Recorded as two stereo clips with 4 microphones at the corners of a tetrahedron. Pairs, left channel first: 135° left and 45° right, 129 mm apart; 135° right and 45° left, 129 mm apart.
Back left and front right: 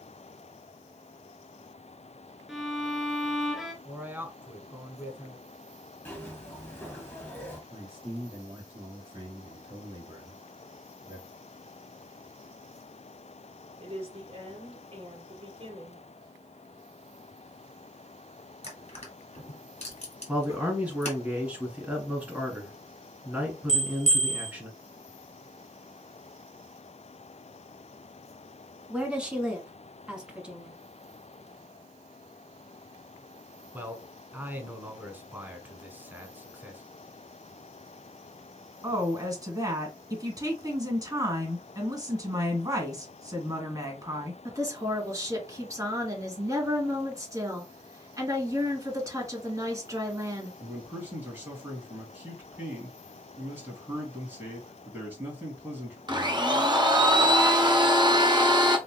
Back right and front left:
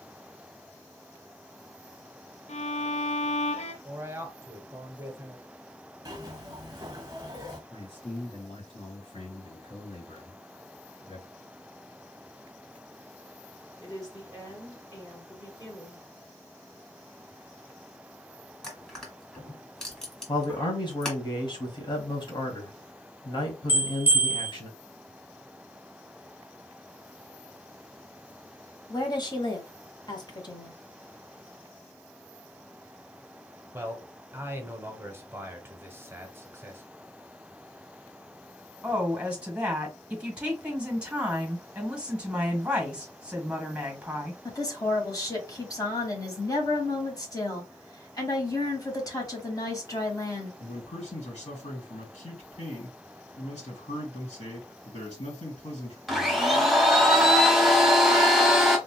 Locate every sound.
2.5 s a violin: 130° right, 0.9 m
3.8 s a woman speaking: 5° left, 1.1 m
6.0 s a zipper: 80° left, 1.4 m
7.7 s a man speaking: 90° right, 3 m
13.8 s a woman speaking: 80° right, 2.5 m
18.6 s crushing: 140° left, 1.6 m
20.3 s a man speaking: 115° right, 1.5 m
23.7 s a bell: 125° left, 0.9 m
28.9 s a woman speaking: 120° right, 1.1 m
33.7 s a man speaking: 5° left, 1.0 m
38.8 s a woman speaking: 25° right, 1.7 m
44.5 s a woman speaking: 90° right, 1.6 m
50.6 s a man speaking: 115° right, 3 m
56.1 s a blender: 40° right, 1.0 m